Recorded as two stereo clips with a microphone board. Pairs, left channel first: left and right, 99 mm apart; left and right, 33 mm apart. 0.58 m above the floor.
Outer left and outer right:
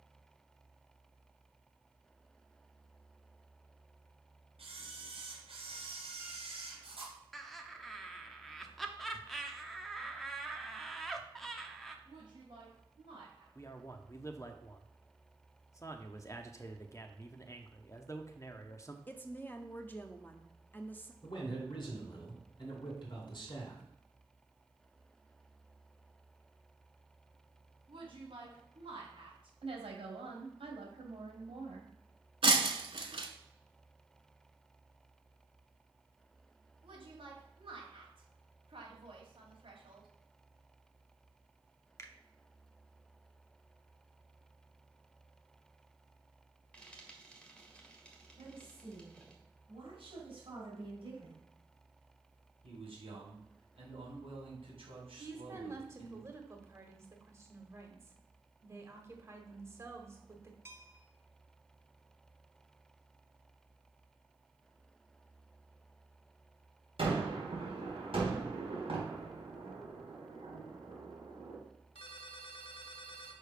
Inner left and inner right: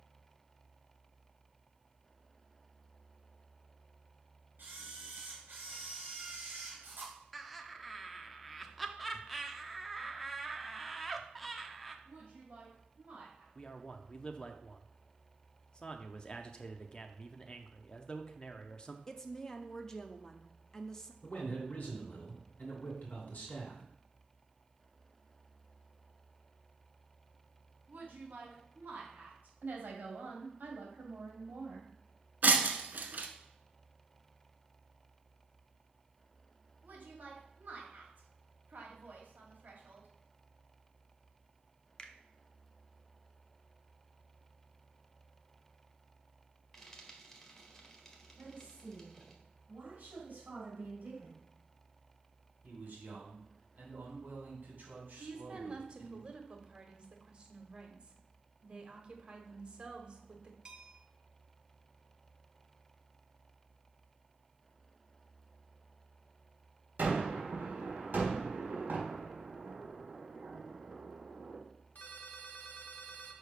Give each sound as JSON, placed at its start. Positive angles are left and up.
{"t": 4.6, "sound": "a camera shutter", "side_deg": -80, "distance_m": 3.0}
{"t": 7.3, "sound": "laughter", "side_deg": 5, "distance_m": 0.8}
{"t": 12.1, "sound": "a woman speaking", "side_deg": -45, "distance_m": 3.0}
{"t": 13.6, "sound": "a man speaking", "side_deg": 30, "distance_m": 0.7}
{"t": 19.1, "sound": "a woman speaking", "side_deg": 20, "distance_m": 0.7}
{"t": 21.2, "sound": "a man speaking", "side_deg": 60, "distance_m": 2.5}
{"t": 27.9, "sound": "a woman speaking", "side_deg": -60, "distance_m": 3.5}
{"t": 29.6, "sound": "a woman speaking", "side_deg": -75, "distance_m": 3.0}
{"t": 32.4, "sound": "breaking glass", "side_deg": -70, "distance_m": 1.1}
{"t": 36.8, "sound": "a woman speaking", "side_deg": -65, "distance_m": 2.5}
{"t": 42.0, "sound": "a finger snap", "side_deg": 30, "distance_m": 0.7}
{"t": 46.7, "sound": "frying", "side_deg": 10, "distance_m": 1.5}
{"t": 48.4, "sound": "a woman speaking", "side_deg": -70, "distance_m": 3.5}
{"t": 52.6, "sound": "a man speaking", "side_deg": -70, "distance_m": 3.5}
{"t": 55.2, "sound": "a woman speaking", "side_deg": -30, "distance_m": 1.3}
{"t": 60.6, "sound": "a bell", "side_deg": -25, "distance_m": 0.8}
{"t": 67.0, "sound": "a gunshot", "side_deg": -65, "distance_m": 3.5}
{"t": 72.0, "sound": "a ringtone", "side_deg": 75, "distance_m": 1.4}